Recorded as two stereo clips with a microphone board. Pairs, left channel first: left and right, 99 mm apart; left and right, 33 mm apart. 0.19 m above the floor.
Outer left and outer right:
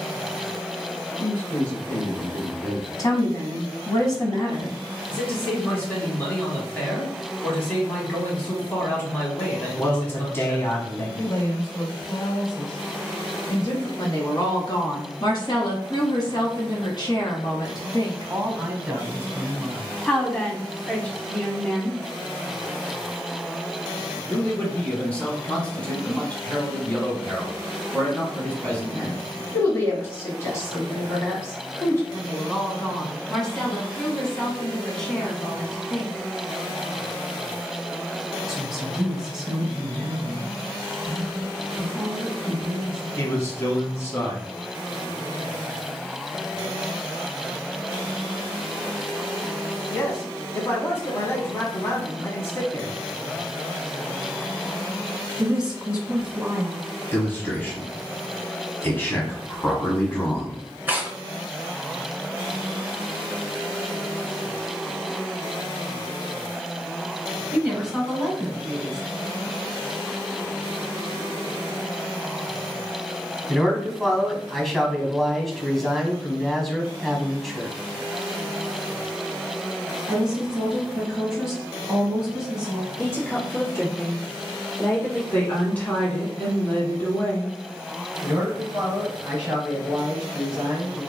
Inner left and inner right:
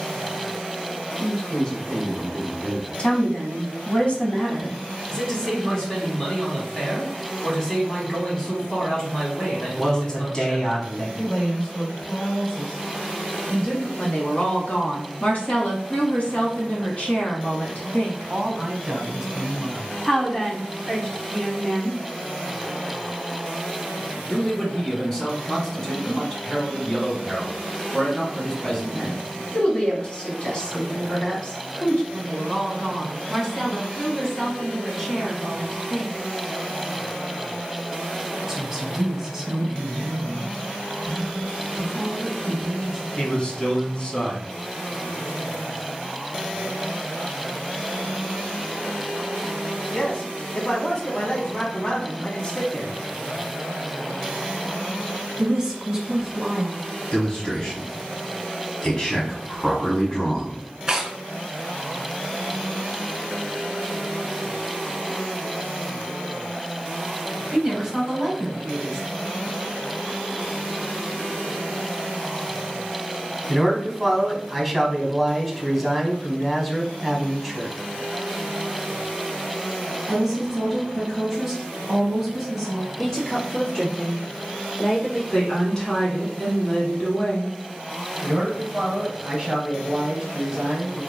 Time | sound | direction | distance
1.2 | a man speaking | 20° left (ahead or behind) | 1.8 m
3.0 | a woman speaking | 40° left (ahead or behind) | 1.2 m
5.1 | a man speaking | 20° left (ahead or behind) | 1.5 m
9.8 | a man speaking | 25° left (ahead or behind) | 1.2 m
11.2 | a woman speaking | 35° left (ahead or behind) | 2 m
14.0 | a woman speaking | 50° left (ahead or behind) | 1.5 m
18.3 | a man speaking | 20° right (ahead or behind) | 1.1 m
20.1 | a woman speaking | 15° left (ahead or behind) | 1.1 m
24.3 | a man speaking | 15° left (ahead or behind) | 1.7 m
29.5 | a woman speaking | 30° left (ahead or behind) | 1.6 m
32.1 | a woman speaking | 5° left (ahead or behind) | 1.7 m
38.5 | a woman speaking | 5° right (ahead or behind) | 1.7 m
43.2 | a man speaking | 30° left (ahead or behind) | 1.2 m
49.9 | a man speaking | 25° left (ahead or behind) | 1.2 m
55.4 | a woman speaking | 15° right (ahead or behind) | 1.4 m
57.1 | a man speaking | 25° left (ahead or behind) | 1.2 m
60.9 | tearing paper | 20° right (ahead or behind) | 0.8 m
67.5 | a woman speaking | 5° right (ahead or behind) | 1.6 m
73.5 | a man speaking | centre (ahead or behind) | 1.0 m
80.1 | a woman speaking | 10° right (ahead or behind) | 1.6 m
83.0 | a woman speaking | 25° left (ahead or behind) | 2 m
85.3 | a woman speaking | 15° left (ahead or behind) | 1.7 m
88.2 | a man speaking | 10° right (ahead or behind) | 1.2 m